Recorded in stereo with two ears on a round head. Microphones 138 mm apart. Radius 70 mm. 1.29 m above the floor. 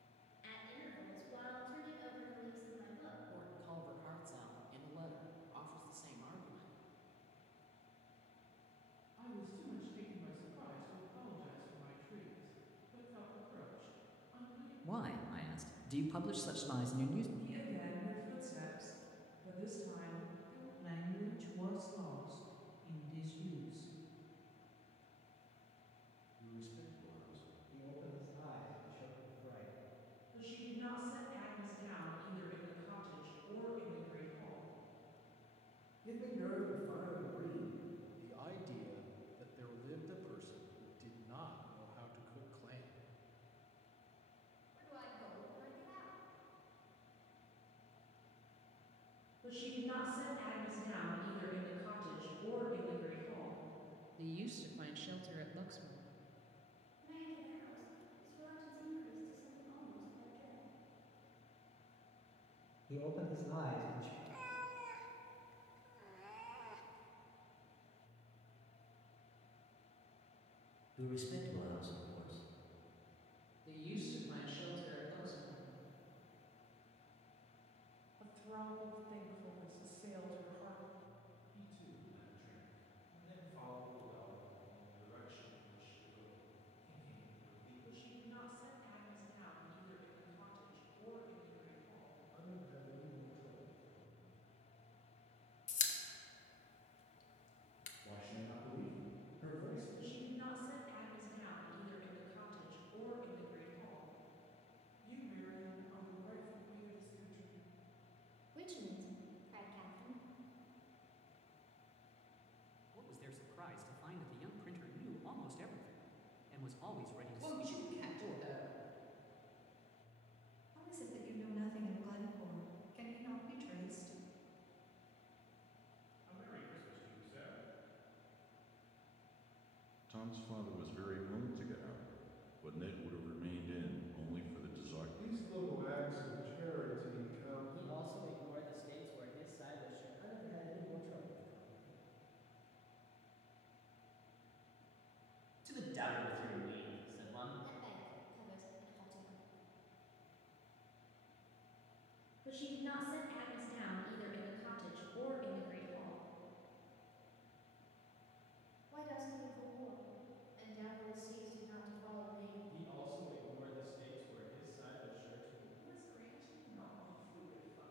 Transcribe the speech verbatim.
At intervals, while turning over the leaves of my book. Or call the cards out in a letter offers the same argument. I was too much taken by surprise to apologize for my treatment, but felt approached. Why? I asked. Do you publish such lies in your newspaper? He again heard footsteps, but this time language was lost in disuse. You respect Rose. He opened his eyes and showed with fright. But she did not set Agnes down either in the cottage or in the great hall. It made nerve fire and breed. The idea that there lived a person who did not know how to cook clam. Where do I go when I get out? But she did not set Agnes down either in the cottage or in the great hall. They used to find shelter at Luxmore. He opened his eyes and she... To respectable house, of course. They used to find shelter at Luxmore. A throb of thankfulness assailed her heart. He too had a drink, and then followed the well in the direction in which to go, thinking it would be. But she did not set Agnes down either in the cottage or in the great hall. Other than trouble. Why should I not believe her voice? But she did not set Agnes down either in the cottage or in the great hall. You, Marion, are the rightful queen of this country. Richmond, cried Catherine. What was their surprise to find that the young printer knew almost everything, and was always ready to well, speak. Well, you can't do that. How is it that you know nothing of Glencore? Can he not be traced? A Merry Christmas to you, Sarah. Tom's father was very willing to get out, but Ned would have remained in only for the desire. These little acts of charity come. He also ignored the states where his side was sure. I never had any more trouble. To the devil with your weed, said one. That bag covers and halted. But she did not set Agnes down either in the cottage or in the great hall. Why doesn't he go war? And Davila ceased not to follow me. He also ignored the states where his side was sure to. Was granted not fluid.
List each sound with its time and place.
0.4 s a woman speaking: 60° left (ahead or behind), 0.9 m; by 3.2 s 15° left (ahead or behind), 3 m
3.3 s a woman speaking: 35° right (ahead or behind), 0.8 m
9.2 s a woman speaking: 15° right (ahead or behind), 1.1 m
14.8 s a man speaking: 5° left (ahead or behind), 0.5 m
17.4 s a woman speaking: 55° right (ahead or behind), 1.7 m
20.8 s a woman speaking: centre (ahead or behind), 1.5 m
26.4 s a man speaking: 45° left (ahead or behind), 1.5 m
27.7 s a man speaking: 70° left (ahead or behind), 1.2 m
30.3 s a woman speaking: 60° left (ahead or behind), 2.5 m
36.0 s a man speaking: 25° left (ahead or behind), 1.9 m
38.2 s a man speaking: 20° right (ahead or behind), 0.7 m
44.8 s a woman speaking: 5° left (ahead or behind), 1.8 m
49.4 s a woman speaking: 25° left (ahead or behind), 1.3 m
54.2 s a woman speaking: 50° right (ahead or behind), 0.6 m
57.0 s a woman speaking: 45° right (ahead or behind), 1.8 m
62.9 s a man speaking: 25° left (ahead or behind), 1.0 m
64.2 s a cat meowing: 5° right (ahead or behind), 0.5 m
71.0 s a man speaking: 55° left (ahead or behind), 1.1 m
73.7 s a woman speaking: 30° left (ahead or behind), 2.5 m
78.2 s a woman speaking: 35° right (ahead or behind), 1.2 m
81.5 s a man speaking: 35° left (ahead or behind), 1.6 m
87.8 s a woman speaking: 30° left (ahead or behind), 1.9 m
92.3 s a man speaking: 10° left (ahead or behind), 1.8 m
95.7 s a pop: 55° left (ahead or behind), 0.6 m
98.0 s a man speaking: 50° left (ahead or behind), 1.1 m
99.9 s a woman speaking: 55° left (ahead or behind), 2 m
105.0 s a woman speaking: 30° left (ahead or behind), 1.8 m
108.5 s a woman speaking: 35° right (ahead or behind), 1.1 m
112.9 s a man speaking: centre (ahead or behind), 0.8 m
117.4 s a woman speaking: 45° right (ahead or behind), 1.4 m
120.8 s a woman speaking: 5° left (ahead or behind), 1.6 m
126.3 s a man speaking: 30° right (ahead or behind), 1.8 m
130.1 s a man speaking: 10° right (ahead or behind), 0.5 m
135.2 s a man speaking: 40° right (ahead or behind), 2.0 m
137.7 s a man speaking: 15° left (ahead or behind), 0.8 m
140.2 s a man speaking: 40° right (ahead or behind), 1.8 m
145.7 s a man speaking: 25° right (ahead or behind), 1.4 m
147.6 s a woman speaking: 30° left (ahead or behind), 1.0 m
152.4 s a woman speaking: 45° left (ahead or behind), 0.6 m
158.9 s a woman speaking: 15° left (ahead or behind), 2.5 m
162.7 s a man speaking: 25° right (ahead or behind), 1.8 m
165.7 s a woman speaking: 25° left (ahead or behind), 1.9 m